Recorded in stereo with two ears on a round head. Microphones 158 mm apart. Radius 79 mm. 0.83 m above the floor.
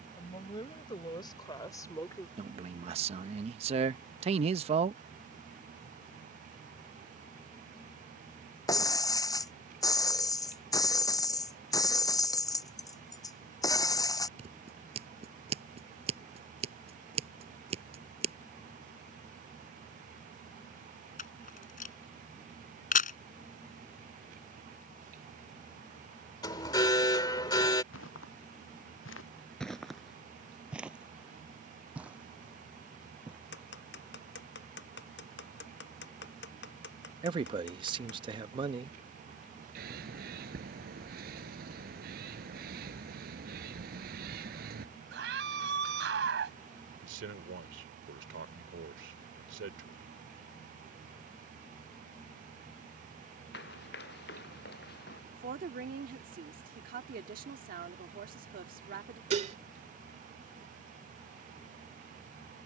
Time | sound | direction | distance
0.2 | a woman speaking | 30° left (ahead or behind) | ?
2.4 | a man speaking | 35° right (ahead or behind) | ?
8.7 | breaking glass | 20° left (ahead or behind) | ?
14.4 | scissors | 35° right (ahead or behind) | ?
21.2 | a camera shutter | 50° left (ahead or behind) | ?
26.4 | an alarm | 25° left (ahead or behind) | ?
27.9 | footsteps | 85° left | ?
29.6 | footsteps | 5° left (ahead or behind) | ?
33.5 | ticking | 70° left (ahead or behind) | ?
37.2 | a man speaking | 25° right (ahead or behind) | ?
39.8 | a bird | 55° right (ahead or behind) | ?
45.1 | a scream | 70° right (ahead or behind) | ?
47.0 | a man speaking | 80° right | ?
53.5 | running footsteps | 70° left (ahead or behind) | ?
55.3 | a woman speaking | 50° right (ahead or behind) | ?
59.3 | dishes clattering | 40° right (ahead or behind) | ?